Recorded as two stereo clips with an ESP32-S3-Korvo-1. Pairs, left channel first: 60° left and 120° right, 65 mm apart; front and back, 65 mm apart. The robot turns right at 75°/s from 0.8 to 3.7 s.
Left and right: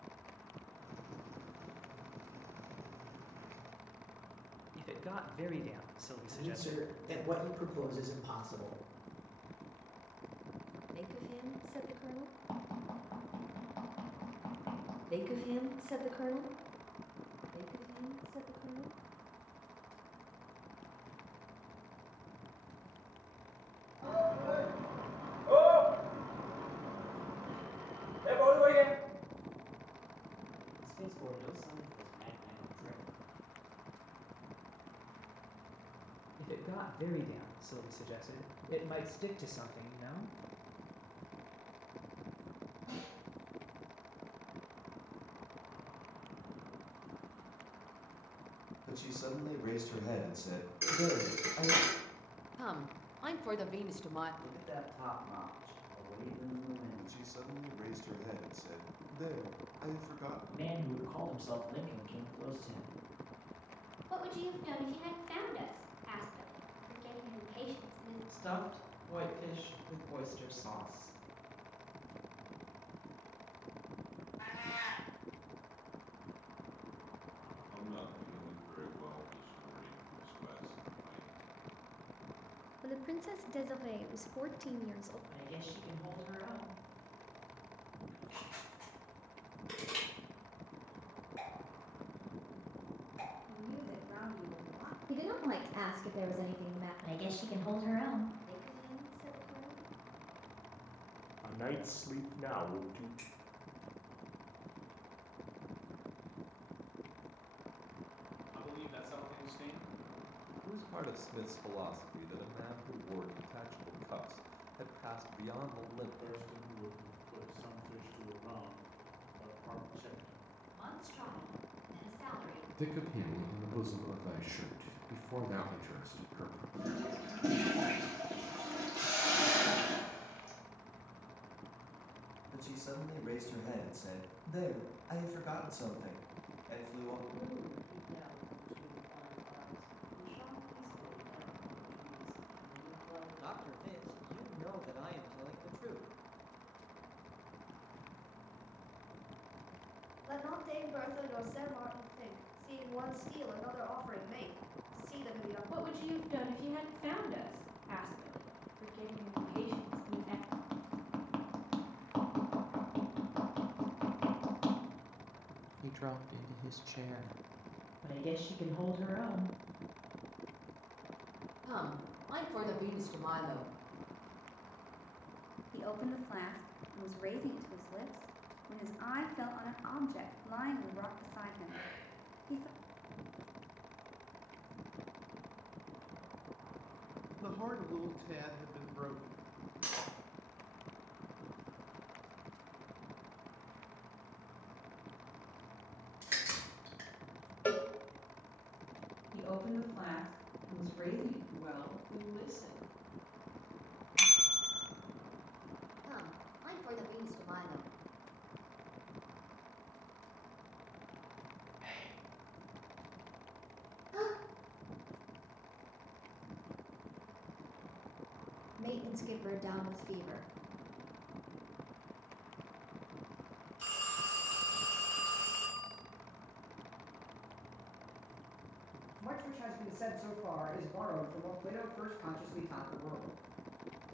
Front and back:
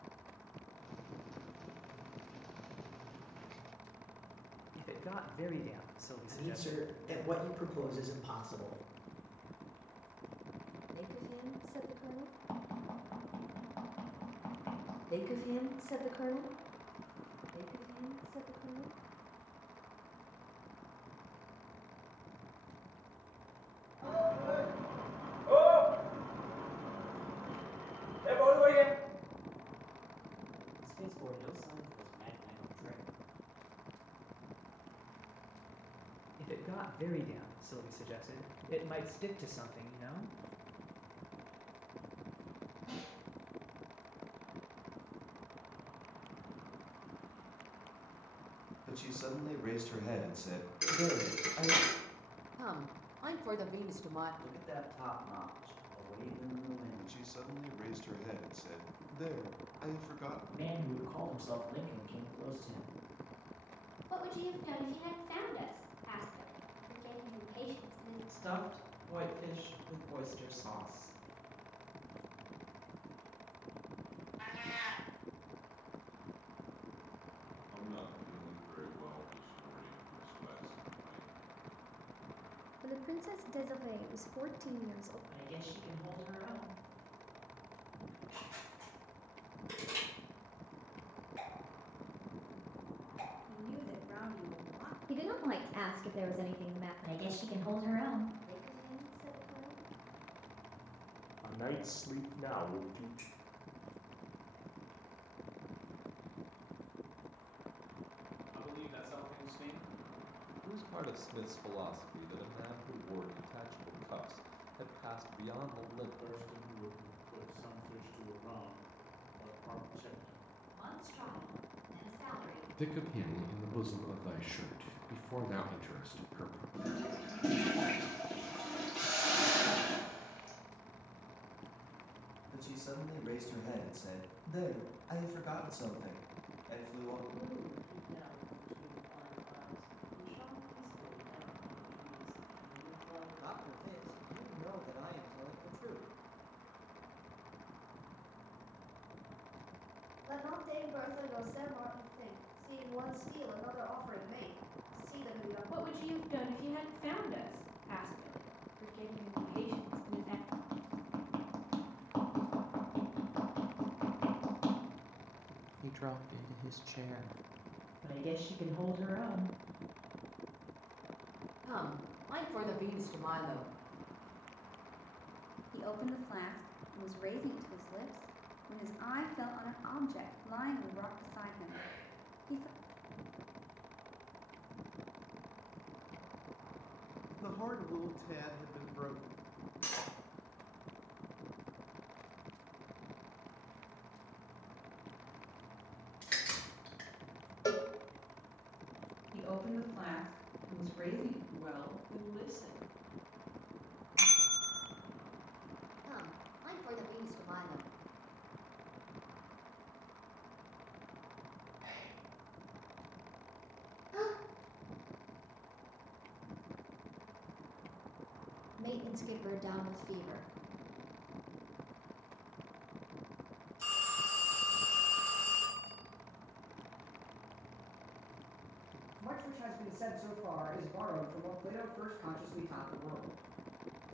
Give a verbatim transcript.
If it got very damp, Sylvie suggested. Sir, that what you propose is impossible. Think of him, said the Colonel. Think of him, said the Colonel. Think of him, said the Colonel. His face bore no signs of his magnetic trip. If it got very damp, Sylvie suggested, it might stick to something, you know? But she suddenly raised her head and said, Good, I... Come, I'm for the Venus de Milo. Look at that top notch, all waving in the wind. But she suddenly raised her head and said, There, I have forgotten. A man who would call himself Lincoln came close to him. What would you have done if you hadn't found us? Asked Billy, forgetting her impatience with... Stuffed whitefish with oyster sauce. I'm not feeling very well this morning, Miss West. When the Princess Desiree was fourteen years old... I guess she can hold her own. He knew that Roundy would want... He did not like to ask if there was anything the matter. But I guess she can hold her own. Think of him, said the Colonel. A night's sleep now will do... I believe that's how things stand. It was part of Smith's philosophy that a man who wore detachable cuffs had passed beyond the limit. Thurston would put some fish to a run, but Park checked him. Month's trial, then a salary. Stick a pin in the bosom of thy shirt, before thou enterest her property. But she suddenly raised her head and said, There, I have forgotten something, and flew off. The moon peeped out between the flying clouds and shone peacefully down on the trees, and replied, Doctor Fitz, you know that I am telling the truth. Let not Dame Bertha nor Sir Martin think, seeing one steal another offering mate, to see them in the up. What would you have done if you hadn't found us? Asked Billy, forgetting his impatience in his act. He dropped into his chair. But I guess she can hold her own. Come, I'm for the Venus de Milo. He opened the flask and was raising it to his lips when his eye fell on an object lying on the rock beside him. He thought... The heart of little Tad had been broken. He opened the flask and was raising it. Well, we listened. Come, I'm for the Venus de Milo. Hey. Mate and skipper down with fever. Much which has been said so far is borrowed from what Plato first consciously taught the world.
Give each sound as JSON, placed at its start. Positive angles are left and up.
{"t": 4.8, "sound": "a man speaking", "azimuth_deg": -40, "distance_m": 0.6}
{"t": 6.3, "sound": "a man speaking", "azimuth_deg": -105, "distance_m": 1.9}
{"t": 10.9, "sound": "a woman speaking", "azimuth_deg": 165, "distance_m": 0.8}
{"t": 12.5, "sound": "tapping", "azimuth_deg": 45, "distance_m": 1.1}
{"t": 15.1, "sound": "a woman speaking", "azimuth_deg": -45, "distance_m": 1.3}
{"t": 17.5, "sound": "a woman speaking", "azimuth_deg": -145, "distance_m": 0.6}
{"t": 24.0, "sound": "a shout", "azimuth_deg": -130, "distance_m": 1.2}
{"t": 30.8, "sound": "a man speaking", "azimuth_deg": 130, "distance_m": 3.5}
{"t": 36.4, "sound": "a man speaking", "azimuth_deg": 65, "distance_m": 0.5}
{"t": 42.9, "sound": "a snare drum", "azimuth_deg": -95, "distance_m": 2.5}
{"t": 48.9, "sound": "a man speaking", "azimuth_deg": 70, "distance_m": 1.2}
{"t": 50.8, "sound": "a thud", "azimuth_deg": -115, "distance_m": 1.3}
{"t": 52.6, "sound": "a woman speaking", "azimuth_deg": 145, "distance_m": 0.6}
{"t": 54.4, "sound": "a man speaking", "azimuth_deg": -85, "distance_m": 2.5}
{"t": 57.0, "sound": "a man speaking", "azimuth_deg": -85, "distance_m": 0.8}
{"t": 60.5, "sound": "a man speaking", "azimuth_deg": 130, "distance_m": 3.0}
{"t": 64.1, "sound": "a woman speaking", "azimuth_deg": -45, "distance_m": 1.9}
{"t": 68.3, "sound": "a woman speaking", "azimuth_deg": 125, "distance_m": 1.8}
{"t": 74.4, "sound": "a cat meowing", "azimuth_deg": 100, "distance_m": 1.6}
{"t": 77.7, "sound": "a man speaking", "azimuth_deg": 120, "distance_m": 2.0}
{"t": 82.8, "sound": "a woman speaking", "azimuth_deg": 145, "distance_m": 0.5}
{"t": 85.3, "sound": "a woman speaking", "azimuth_deg": 125, "distance_m": 3.5}
{"t": 88.1, "sound": "tearing paper", "azimuth_deg": 130, "distance_m": 3.5}
{"t": 89.7, "sound": "crushing", "azimuth_deg": 140, "distance_m": 3.0}
{"t": 91.4, "sound": "a pop", "azimuth_deg": 110, "distance_m": 4.0}
{"t": 93.5, "sound": "a woman speaking", "azimuth_deg": -95, "distance_m": 1.5}
{"t": 95.1, "sound": "a woman speaking", "azimuth_deg": -120, "distance_m": 0.5}
{"t": 97.0, "sound": "a woman speaking", "azimuth_deg": 130, "distance_m": 1.7}
{"t": 98.5, "sound": "a woman speaking", "azimuth_deg": 145, "distance_m": 4.0}
{"t": 101.4, "sound": "a man speaking", "azimuth_deg": 5, "distance_m": 0.9}
{"t": 103.2, "sound": "a finger snap", "azimuth_deg": 145, "distance_m": 2.5}
{"t": 108.5, "sound": "a man speaking", "azimuth_deg": 145, "distance_m": 3.5}
{"t": 110.6, "sound": "a man speaking", "azimuth_deg": -165, "distance_m": 0.7}
{"t": 116.2, "sound": "a man speaking", "azimuth_deg": -50, "distance_m": 2.5}
{"t": 120.7, "sound": "a woman speaking", "azimuth_deg": 150, "distance_m": 3.0}
{"t": 122.8, "sound": "a man speaking", "azimuth_deg": -80, "distance_m": 0.7}
{"t": 126.7, "sound": "a toilet flushing", "azimuth_deg": -90, "distance_m": 1.9}
{"t": 129.0, "sound": "a hiss", "azimuth_deg": 110, "distance_m": 3.0}
{"t": 132.5, "sound": "a man speaking", "azimuth_deg": 20, "distance_m": 1.1}
{"t": 137.3, "sound": "a woman speaking", "azimuth_deg": 115, "distance_m": 3.5}
{"t": 143.4, "sound": "a man speaking", "azimuth_deg": 165, "distance_m": 0.7}
{"t": 150.3, "sound": "a woman speaking", "azimuth_deg": 145, "distance_m": 1.4}
{"t": 155.7, "sound": "a woman speaking", "azimuth_deg": -60, "distance_m": 1.5}
{"t": 159.4, "sound": "tapping", "azimuth_deg": 160, "distance_m": 0.6}
{"t": 162.1, "sound": "tapping", "azimuth_deg": -30, "distance_m": 1.8}
{"t": 165.8, "sound": "a woman speaking", "azimuth_deg": -150, "distance_m": 0.5}
{"t": 168.0, "sound": "a woman speaking", "azimuth_deg": 125, "distance_m": 0.7}
{"t": 171.7, "sound": "a woman speaking", "azimuth_deg": -125, "distance_m": 1.1}
{"t": 175.7, "sound": "a woman speaking", "azimuth_deg": 20, "distance_m": 0.8}
{"t": 181.7, "sound": "whispering", "azimuth_deg": 140, "distance_m": 2.5}
{"t": 187.3, "sound": "a man speaking", "azimuth_deg": -55, "distance_m": 0.7}
{"t": 189.8, "sound": "cutlery clinking", "azimuth_deg": -55, "distance_m": 1.0}
{"t": 196.2, "sound": "a crack", "azimuth_deg": -70, "distance_m": 1.9}
{"t": 197.7, "sound": "a cowbell", "azimuth_deg": 5, "distance_m": 0.5}
{"t": 199.3, "sound": "a woman speaking", "azimuth_deg": 100, "distance_m": 2.0}
{"t": 201.5, "sound": "a woman speaking", "azimuth_deg": 115, "distance_m": 2.0}
{"t": 204.2, "sound": "a bell", "azimuth_deg": 150, "distance_m": 0.6}
{"t": 206.1, "sound": "a woman speaking", "azimuth_deg": -155, "distance_m": 0.9}
{"t": 211.8, "sound": "whispering", "azimuth_deg": 165, "distance_m": 0.8}
{"t": 214.1, "sound": "a gasp", "azimuth_deg": -70, "distance_m": 2.0}
{"t": 218.8, "sound": "a woman speaking", "azimuth_deg": -165, "distance_m": 0.7}
{"t": 223.8, "sound": "a phone ringing", "azimuth_deg": 130, "distance_m": 2.5}
{"t": 229.2, "sound": "a man speaking", "azimuth_deg": 145, "distance_m": 1.3}